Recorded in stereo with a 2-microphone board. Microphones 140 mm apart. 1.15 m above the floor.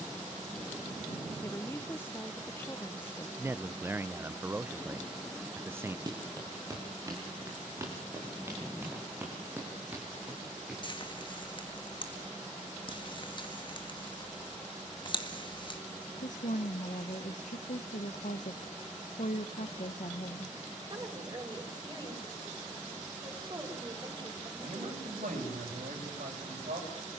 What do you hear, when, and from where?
1.4 s a woman speaking: 15° left (ahead or behind), 0.6 m
3.4 s a man speaking: 15° right (ahead or behind), 0.5 m
6.1 s running footsteps: 30° right (ahead or behind), 6.5 m; by 10.7 s 10° right (ahead or behind), 9.5 m
10.8 s frying: 35° left (ahead or behind), 1.9 m
16.2 s a woman speaking: 65° left (ahead or behind), 0.9 m
20.9 s a woman speaking: 30° right (ahead or behind), 5.5 m
24.6 s a man speaking: 75° right (ahead or behind), 6.5 m